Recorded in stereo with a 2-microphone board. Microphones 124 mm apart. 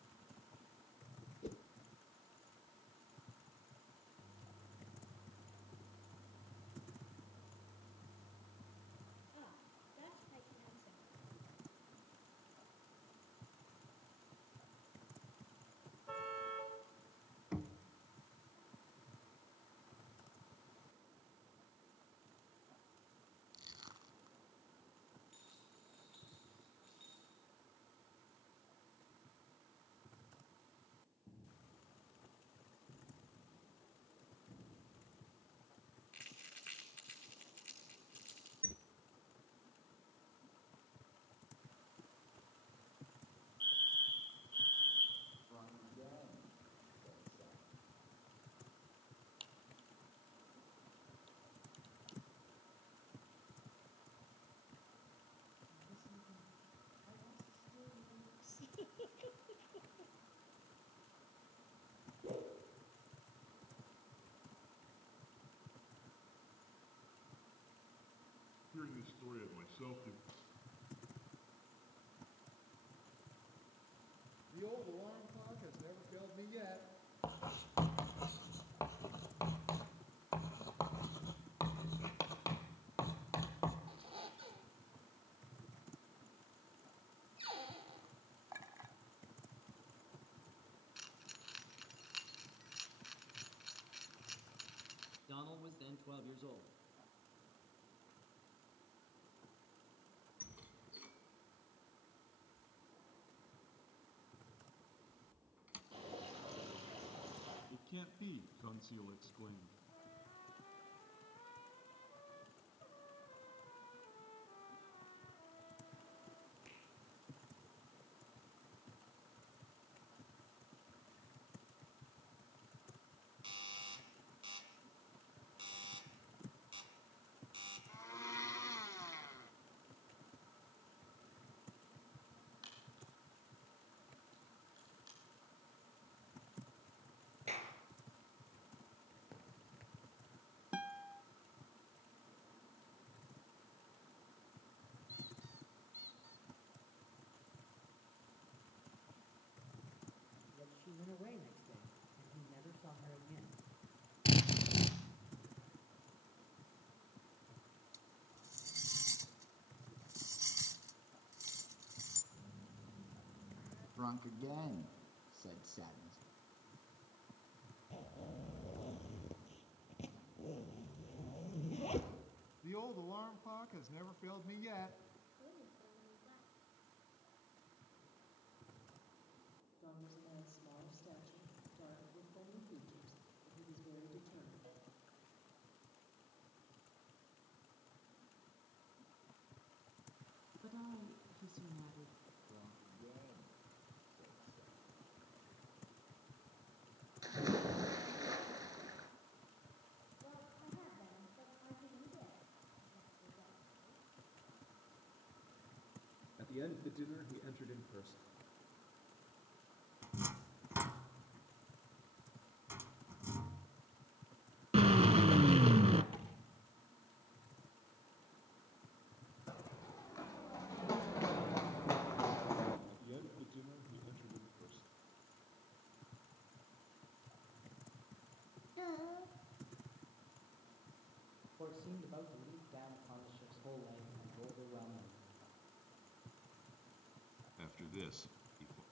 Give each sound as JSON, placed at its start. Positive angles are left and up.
{"t": 1.4, "sound": "a whoosh", "side_deg": 75, "distance_m": 0.5}
{"t": 4.2, "sound": "a microwave", "side_deg": -75, "distance_m": 8.5}
{"t": 9.3, "sound": "a woman speaking", "side_deg": 60, "distance_m": 4.0}
{"t": 16.1, "sound": "a car horn", "side_deg": 5, "distance_m": 8.5}
{"t": 17.5, "sound": "knocking", "side_deg": -10, "distance_m": 0.8}
{"t": 23.5, "sound": "crushing", "side_deg": -35, "distance_m": 1.0}
{"t": 25.3, "sound": "keys jangling", "side_deg": -5, "distance_m": 9.0}
{"t": 31.3, "sound": "footsteps", "side_deg": 20, "distance_m": 9.5}
{"t": 36.1, "sound": "crumpling", "side_deg": 10, "distance_m": 5.0}
{"t": 38.6, "sound": "a squeak", "side_deg": -20, "distance_m": 0.6}
{"t": 43.6, "sound": "a fire alarm", "side_deg": 15, "distance_m": 3.0}
{"t": 45.5, "sound": "a man speaking", "side_deg": 15, "distance_m": 8.5}
{"t": 49.4, "sound": "a crack", "side_deg": -50, "distance_m": 1.1}
{"t": 55.7, "sound": "a woman speaking", "side_deg": -30, "distance_m": 5.5}
{"t": 58.4, "sound": "a giggle", "side_deg": 80, "distance_m": 1.3}
{"t": 62.2, "sound": "a whoosh", "side_deg": -65, "distance_m": 5.5}
{"t": 68.7, "sound": "a man speaking", "side_deg": 10, "distance_m": 2.0}
{"t": 70.3, "sound": "a snare drum", "side_deg": 35, "distance_m": 6.0}
{"t": 74.5, "sound": "a woman speaking", "side_deg": -30, "distance_m": 3.5}
{"t": 77.2, "sound": "writing", "side_deg": 25, "distance_m": 1.5}
{"t": 83.9, "sound": "a squeak", "side_deg": -50, "distance_m": 1.8}
{"t": 88.5, "sound": "a clink", "side_deg": -25, "distance_m": 1.0}
{"t": 91.0, "sound": "keys jangling", "side_deg": 0, "distance_m": 1.5}
{"t": 95.3, "sound": "a man speaking", "side_deg": -45, "distance_m": 1.6}
{"t": 100.4, "sound": "a squeak", "side_deg": -15, "distance_m": 1.3}
{"t": 105.9, "sound": "dripping", "side_deg": -45, "distance_m": 9.5}
{"t": 107.7, "sound": "a man speaking", "side_deg": 40, "distance_m": 1.4}
{"t": 109.9, "sound": "a trumpet", "side_deg": 50, "distance_m": 2.5}
{"t": 116.7, "sound": "a finger snap", "side_deg": 5, "distance_m": 9.0}
{"t": 123.4, "sound": "a doorbell", "side_deg": -45, "distance_m": 2.5}
{"t": 127.9, "sound": "a blender", "side_deg": 25, "distance_m": 0.9}
{"t": 132.6, "sound": "a crack", "side_deg": -35, "distance_m": 9.5}
{"t": 137.5, "sound": "a clap", "side_deg": -65, "distance_m": 2.5}
{"t": 139.3, "sound": "a crack", "side_deg": 0, "distance_m": 2.5}
{"t": 140.7, "sound": "a guitar", "side_deg": -10, "distance_m": 0.7}
{"t": 145.1, "sound": "a squeak", "side_deg": 25, "distance_m": 1.2}
{"t": 150.5, "sound": "a man speaking", "side_deg": 15, "distance_m": 4.0}
{"t": 154.2, "sound": "a drill", "side_deg": 50, "distance_m": 1.4}
{"t": 157.9, "sound": "cutlery clinking", "side_deg": -25, "distance_m": 0.6}
{"t": 162.3, "sound": "a phone buzzing", "side_deg": 0, "distance_m": 3.0}
{"t": 164.0, "sound": "a man speaking", "side_deg": -35, "distance_m": 1.3}
{"t": 167.9, "sound": "a zipper", "side_deg": 60, "distance_m": 2.0}
{"t": 172.6, "sound": "a woman speaking", "side_deg": 25, "distance_m": 1.1}
{"t": 175.4, "sound": "a woman speaking", "side_deg": -40, "distance_m": 3.0}
{"t": 179.8, "sound": "a woman speaking", "side_deg": 45, "distance_m": 8.0}
{"t": 184.6, "sound": "a cowbell", "side_deg": -85, "distance_m": 7.5}
{"t": 190.6, "sound": "a woman speaking", "side_deg": -40, "distance_m": 1.8}
{"t": 192.5, "sound": "a man speaking", "side_deg": -60, "distance_m": 3.0}
{"t": 197.2, "sound": "a splash", "side_deg": -30, "distance_m": 2.5}
{"t": 200.2, "sound": "a woman speaking", "side_deg": 30, "distance_m": 5.5}
{"t": 206.4, "sound": "a man speaking", "side_deg": 25, "distance_m": 2.5}
{"t": 210.0, "sound": "a cupboard door", "side_deg": -20, "distance_m": 0.8}
{"t": 214.7, "sound": "a drill", "side_deg": -55, "distance_m": 1.1}
{"t": 216.1, "sound": "tapping", "side_deg": -45, "distance_m": 5.5}
{"t": 219.5, "sound": "running footsteps", "side_deg": 25, "distance_m": 4.5}
{"t": 222.9, "sound": "a man speaking", "side_deg": -45, "distance_m": 4.0}
{"t": 228.8, "sound": "a child speaking", "side_deg": 40, "distance_m": 0.7}
{"t": 231.6, "sound": "a man speaking", "side_deg": -45, "distance_m": 5.5}
{"t": 237.6, "sound": "a man speaking", "side_deg": -5, "distance_m": 1.3}